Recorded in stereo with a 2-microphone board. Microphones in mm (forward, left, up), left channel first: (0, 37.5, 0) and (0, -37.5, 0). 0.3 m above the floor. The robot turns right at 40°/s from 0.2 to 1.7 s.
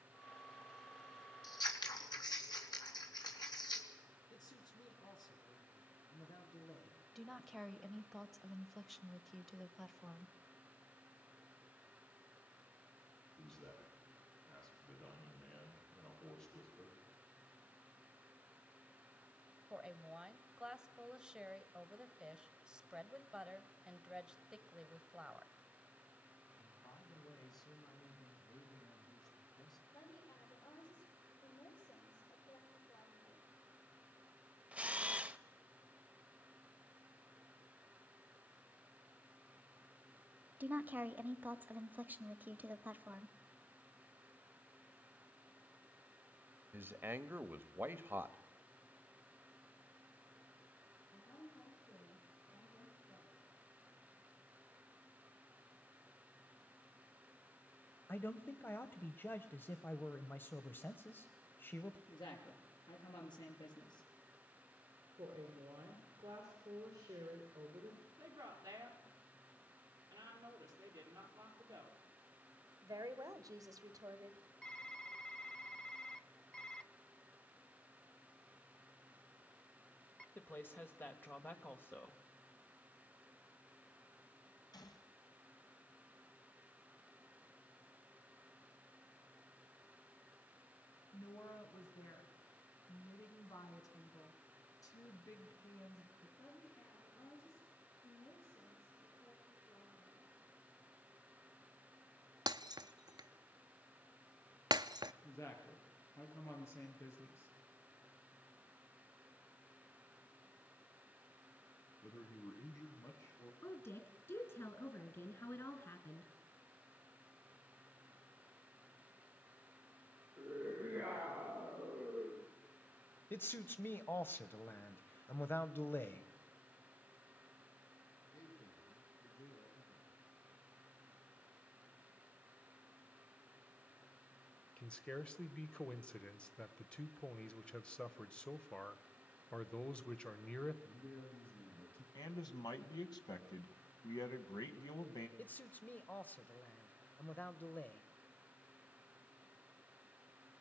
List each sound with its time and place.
1.4 s scissors: 55° left (ahead or behind), 3 m; by 3.9 s 65° left (ahead or behind), 3 m
4.3 s a man speaking: 65° left (ahead or behind), 4.5 m
7.2 s a woman speaking: centre (ahead or behind), 1.0 m
13.4 s a man speaking: 10° left (ahead or behind), 7.5 m
19.7 s a woman speaking: 10° right (ahead or behind), 1.3 m
26.6 s a man speaking: 65° left (ahead or behind), 3 m
29.9 s a woman speaking: 80° left, 10 m
34.7 s a camera shutter: 20° right (ahead or behind), 0.6 m
40.6 s a woman speaking: 25° right (ahead or behind), 1.0 m
46.7 s a man speaking: 30° right (ahead or behind), 1.0 m
51.1 s a woman speaking: 50° left (ahead or behind), 9.5 m
58.1 s a man speaking: 30° left (ahead or behind), 1.2 m
62.1 s a woman speaking: 75° left (ahead or behind), 5 m
65.2 s a woman speaking: 50° right (ahead or behind), 4 m
68.2 s a woman speaking: 45° right (ahead or behind), 5.5 m
72.8 s a woman speaking: 55° right (ahead or behind), 1.6 m
74.6 s typing on a keyboard: 10° left (ahead or behind), 0.5 m
80.3 s a woman speaking: 25° left (ahead or behind), 1.5 m
84.7 s a gunshot: 60° left (ahead or behind), 1.7 m
91.1 s a woman speaking: 50° left (ahead or behind), 4 m
96.4 s a woman speaking: 40° left (ahead or behind), 5.5 m
102.5 s breaking glass: 70° right (ahead or behind), 0.7 m
105.2 s a woman speaking: 35° left (ahead or behind), 6 m
112.0 s a man speaking: 45° left (ahead or behind), 2.5 m
113.6 s a woman speaking: 35° left (ahead or behind), 3 m
120.4 s a scream: 20° right (ahead or behind), 7 m
123.3 s a man speaking: 30° left (ahead or behind), 1.2 m
128.3 s a man speaking: 50° left (ahead or behind), 7 m
134.8 s a man speaking: 15° left (ahead or behind), 0.9 m
140.8 s a man speaking: 20° left (ahead or behind), 6.5 m
142.2 s a man speaking: 65° left (ahead or behind), 1.9 m
145.4 s a man speaking: 20° left (ahead or behind), 0.9 m